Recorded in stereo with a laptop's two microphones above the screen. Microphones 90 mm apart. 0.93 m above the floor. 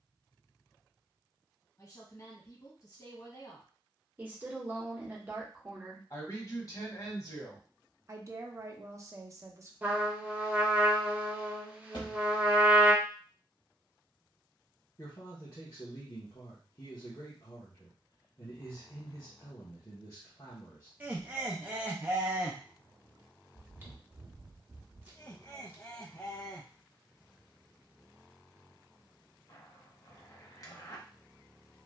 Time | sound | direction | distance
1.8 | a woman speaking | 40° left (ahead or behind) | 1.6 m
4.2 | a woman speaking | 20° right (ahead or behind) | 1.0 m
6.1 | a woman speaking | 40° left (ahead or behind) | 1.3 m
8.1 | a woman speaking | 35° right (ahead or behind) | 0.7 m
9.8 | a trumpet | 15° right (ahead or behind) | 0.9 m
11.9 | a thud | 55° left (ahead or behind) | 1.2 m
15.0 | a man speaking | 35° left (ahead or behind) | 0.7 m
21.0 | laughter | 20° right (ahead or behind) | 0.5 m
23.6 | chewing | 25° right (ahead or behind) | 0.9 m
25.1 | laughter | 40° left (ahead or behind) | 0.5 m
29.5 | a zipper | 40° left (ahead or behind) | 0.8 m